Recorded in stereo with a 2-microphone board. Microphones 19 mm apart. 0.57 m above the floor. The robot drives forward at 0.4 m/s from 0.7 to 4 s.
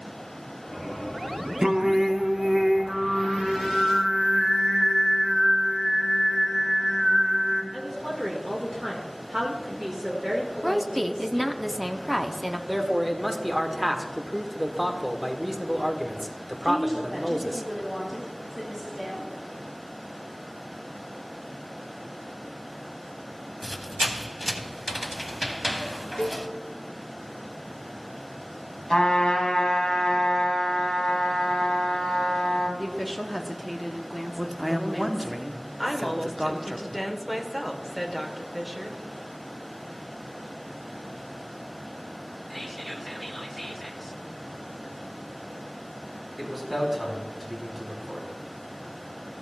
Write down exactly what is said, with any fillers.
Roast beef is not the same price in a... Therefore, it must be our task to prove to the thoughtful by reasonable arguments the prophethood of Moses. The official hesitated and glanced at the I am wondering. I'm almost tempted to dance myself, said Doctor Fisher. It was about time to begin to record.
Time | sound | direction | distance
1.6 | singing | 30° right (ahead or behind) | 0.7 m
7.7 | a woman speaking | 25° right (ahead or behind) | 1.8 m
10.6 | a woman speaking | 5° right (ahead or behind) | 0.7 m
12.7 | a man speaking | 5° right (ahead or behind) | 1.2 m
16.6 | a woman speaking | 15° right (ahead or behind) | 1.8 m
23.6 | a squeak | centre (ahead or behind) | 0.8 m
26.2 | a cowbell | 50° left (ahead or behind) | 2 m
28.9 | a trumpet | 55° left (ahead or behind) | 1.5 m
32.8 | a woman speaking | 15° left (ahead or behind) | 0.8 m
34.4 | a man speaking | 15° right (ahead or behind) | 1.0 m
35.8 | a woman speaking | 10° right (ahead or behind) | 1.4 m
42.5 | whispering | 15° left (ahead or behind) | 1.3 m
46.4 | a man speaking | 10° right (ahead or behind) | 3.5 m